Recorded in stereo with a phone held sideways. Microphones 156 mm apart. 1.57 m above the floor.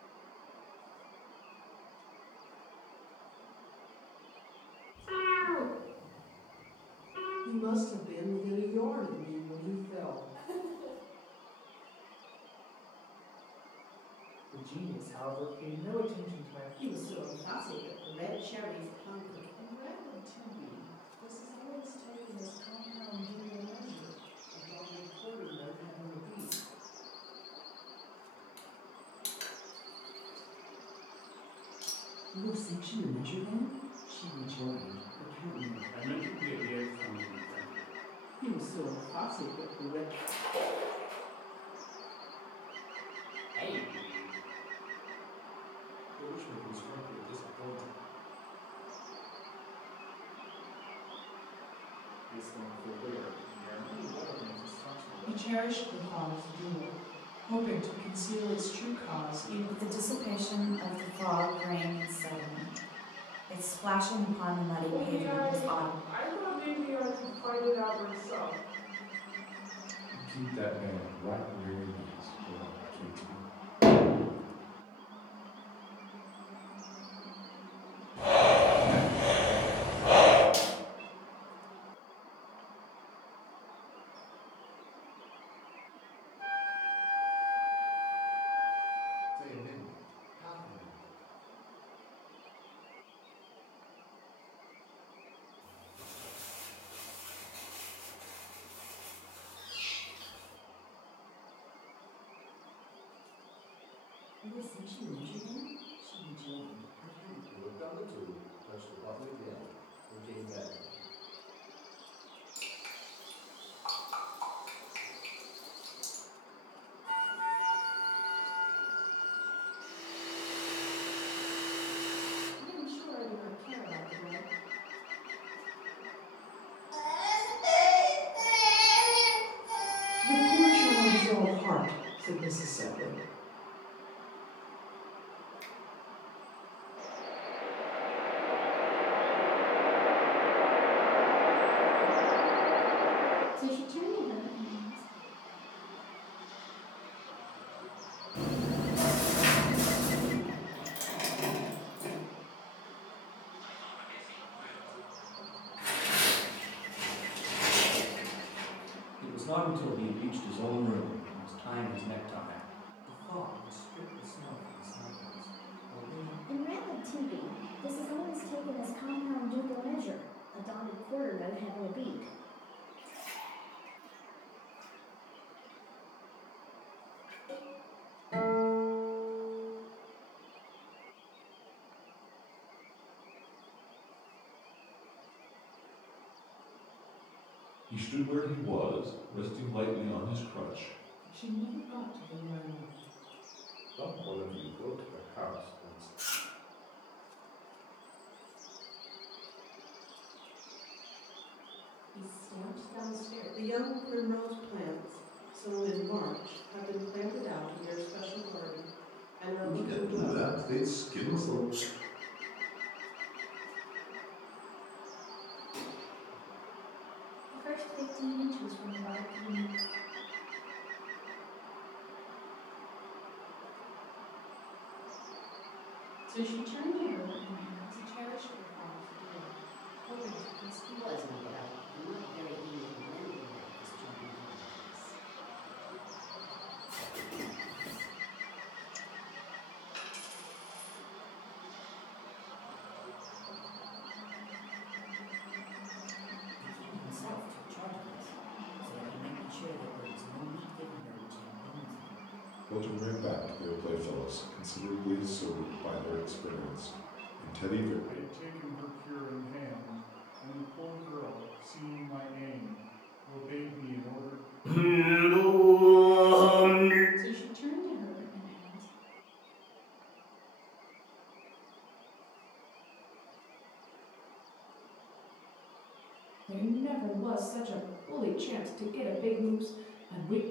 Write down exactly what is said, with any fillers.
You must have been within a yard of me when you fell. The genius, however, paid no attention to my... He was so emphatic that the red cherries clung to him. Redwood Toby, this is always taken as compound dual measure, as long as a quarter note having a beat. You will section the measure then? She rejoined, her countenance. I need to be a year from you. He was so emphatic that the red... Hey! Irishman was frankly disappointed. This one for where? He cherished the thought of the duel, hoping to conceal its true cause even with the dissipation of the fog, rain, and sediment. Its splashing upon the muddy pavement was audible. I thought maybe I could find it out myself. Keep that man right where he is, Katie. You will section the measure then? She rejoined, her countenance. You looked down the tube, touched the button again, and came back. I'm sure I do not care about the red. The poor child is all heart, said Missus Sedley. So she turned to her and asked, it was not until he had reached his own room and was tying his necktie. The fog had stripped the snow from his knuckles. In Redwood Toby, this is always taken as compound dual measure, a dotted quarter note having a beat. He stood where he was, resting lightly on his crutch. She never got to the right. Some one of you go to the house once. He stamped downstairs. The young primrose plants, sown in March, have been planted out in their special garden and are looking to do that. They'd skim folks. fifteen inches from about three. So she turned to her and asked to cherish her father's door, hoping to conceal. He was no doubt not very easy to lend him this journey. Himself took charge of this, so that he might be sure that there was no need given her to have bones in him. Wilton ran back to their playfellows, considerably sobered by their experience, and Teddy Vick had taken her cure in hand, and the poor girl, seeing my aim, obeyed me in order. So she turned to her and asked, "There never was such a bully chance to get a big moose, and we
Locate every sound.
5.0 s a cat meowing: 5° right (ahead or behind), 1.0 m; by 7.3 s 30° left (ahead or behind), 1.4 m
7.5 s a woman speaking: 30° right (ahead or behind), 0.8 m
10.3 s laughter: 55° right (ahead or behind), 0.8 m
14.5 s a man speaking: 20° right (ahead or behind), 1.4 m
16.8 s a woman speaking: 60° right (ahead or behind), 1.3 m
19.6 s a woman speaking: 35° left (ahead or behind), 0.6 m
26.4 s a pop: 45° left (ahead or behind), 0.5 m
32.3 s a woman speaking: 50° right (ahead or behind), 1.3 m
35.9 s a man speaking: 40° right (ahead or behind), 1.6 m
38.4 s a woman speaking: 20° left (ahead or behind), 1.6 m
40.1 s a splash: 70° left (ahead or behind), 1.1 m
43.5 s a man speaking: 40° right (ahead or behind), 1.3 m
46.2 s a man speaking: 75° right (ahead or behind), 0.7 m
52.3 s a man speaking: 50° right (ahead or behind), 1.3 m
55.3 s a woman speaking: 5° left (ahead or behind), 1.9 m
59.7 s a woman speaking: 15° right (ahead or behind), 0.7 m
64.9 s a woman speaking: 15° right (ahead or behind), 1.7 m
70.1 s a man speaking: 20° right (ahead or behind), 1.8 m
73.8 s hammering: 80° right, 0.6 m
78.2 s breathing: 20° left (ahead or behind), 1.1 m
80.5 s a snare drum: 40° right (ahead or behind), 0.9 m
86.4 s a flute: 35° left (ahead or behind), 0.9 m
89.3 s a man speaking: 15° left (ahead or behind), 0.7 m
95.6 s crumpling: 40° right (ahead or behind), 1.0 m
99.6 s a squeak: 30° left (ahead or behind), 0.6 m
104.4 s a woman speaking: 10° right (ahead or behind), 1.3 m
107.5 s a man speaking: 70° right (ahead or behind), 0.8 m
112.5 s dripping: 45° right (ahead or behind), 0.9 m
117.0 s a flute: 10° left (ahead or behind), 1.7 m
119.8 s a hair dryer: 10° left (ahead or behind), 1.4 m
122.6 s a woman speaking: 25° right (ahead or behind), 1.3 m
126.9 s a baby crying: 25° left (ahead or behind), 0.6 m
130.2 s a woman speaking: 20° right (ahead or behind), 1.4 m
135.6 s a finger snap: 50° right (ahead or behind), 0.7 m
137.0 s a whoosh: 10° right (ahead or behind), 0.8 m
143.6 s a woman speaking: 10° left (ahead or behind), 2.0 m
148.3 s chewing: 55° left (ahead or behind), 0.7 m
150.4 s dripping: 15° left (ahead or behind), 1.1 m
153.6 s whispering: 15° left (ahead or behind), 0.7 m
155.8 s tearing paper: 20° left (ahead or behind), 1.3 m
159.2 s a man speaking: 40° left (ahead or behind), 0.7 m
163.1 s a man speaking: 70° left (ahead or behind), 0.8 m
166.5 s a woman speaking: 10° left (ahead or behind), 1.4 m
173.0 s a splash: 55° right (ahead or behind), 1.4 m
178.3 s a guitar: 35° right (ahead or behind), 1.7 m
187.9 s a man speaking: 35° right (ahead or behind), 0.8 m
191.2 s a woman speaking: 35° right (ahead or behind), 0.8 m
194.0 s a man speaking: 5° left (ahead or behind), 1.3 m
196.2 s chewing: 20° right (ahead or behind), 1.4 m
202.1 s a woman speaking: 30° right (ahead or behind), 1.4 m
203.6 s a woman speaking: 60° right (ahead or behind), 0.8 m
209.6 s a man speaking: 80° right, 0.7 m
211.7 s a sneeze: 60° right (ahead or behind), 1.3 m
215.7 s a gunshot: centre (ahead or behind), 1.9 m
217.5 s a woman speaking: 20° right (ahead or behind), 0.8 m
219.8 s a bell: 10° left (ahead or behind), 1.4 m
226.3 s a woman speaking: 5° right (ahead or behind), 1.8 m
227.9 s a woman speaking: 25° right (ahead or behind), 1.3 m
230.9 s a woman speaking: 55° right (ahead or behind), 0.7 m
236.9 s tape being pulled: 5° right (ahead or behind), 1.1 m
239.9 s a dropped coin: 35° left (ahead or behind), 1.5 m
246.6 s a man speaking: 55° right (ahead or behind), 1.0 m
252.7 s a man speaking: 50° left (ahead or behind), 0.5 m
258.1 s a man speaking: 60° right (ahead or behind), 1.2 m
264.6 s singing: centre (ahead or behind), 0.7 m
267.2 s a woman speaking: 80° left, 0.8 m
276.5 s a woman speaking: 35° right (ahead or behind), 1.2 m